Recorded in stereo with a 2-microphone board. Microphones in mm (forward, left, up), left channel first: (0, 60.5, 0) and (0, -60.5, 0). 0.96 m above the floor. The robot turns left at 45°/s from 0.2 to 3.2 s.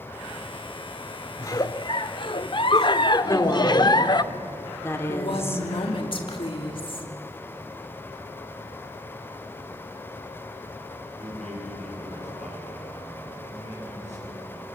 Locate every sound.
1.4 s a giggle: 140° left, 0.7 m; by 4.2 s 60° left, 0.7 m
3.2 s a woman speaking: 20° left (ahead or behind), 3 m
5.1 s a woman speaking: 45° left (ahead or behind), 2.5 m
11.1 s a man speaking: 75° right (ahead or behind), 10 m